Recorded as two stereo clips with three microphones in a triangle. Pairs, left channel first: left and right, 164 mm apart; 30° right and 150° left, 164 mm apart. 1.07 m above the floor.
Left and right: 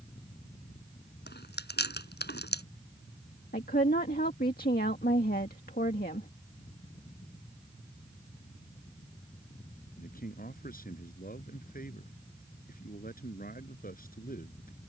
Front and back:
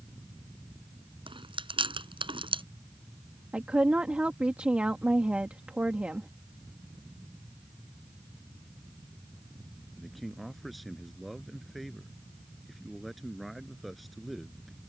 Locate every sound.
1.3 s chewing: 90° left
3.5 s a woman speaking: 70° left
10.0 s a man speaking: 60° left